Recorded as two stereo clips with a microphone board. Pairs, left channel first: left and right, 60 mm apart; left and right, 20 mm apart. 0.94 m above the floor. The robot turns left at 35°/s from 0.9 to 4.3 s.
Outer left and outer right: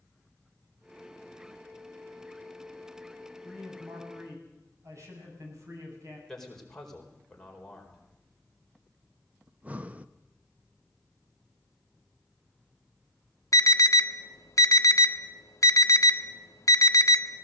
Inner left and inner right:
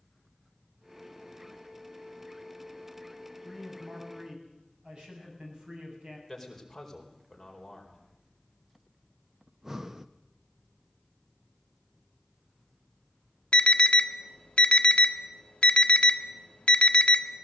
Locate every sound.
3.4 s a man speaking: 25° right, 7 m; by 6.2 s 55° right, 7 m
6.3 s a man speaking: 10° left (ahead or behind), 4.5 m
9.5 s breathing: 25° right (ahead or behind), 0.8 m
13.5 s an alarm: 65° left (ahead or behind), 1.1 m